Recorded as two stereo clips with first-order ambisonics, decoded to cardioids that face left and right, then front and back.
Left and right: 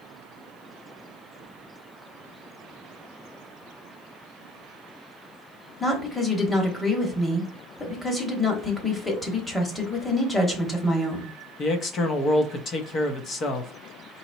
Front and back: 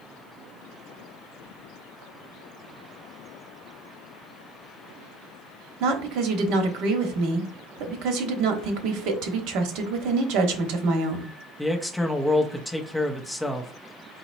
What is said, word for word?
Not because you did not agree with me, but because you did not think me fit to be trusted with any judgment of my own. The external world could take care of itself.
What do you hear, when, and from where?
5.8 s a woman speaking: 170° left, 1.1 m
11.6 s a man speaking: 80° left, 0.6 m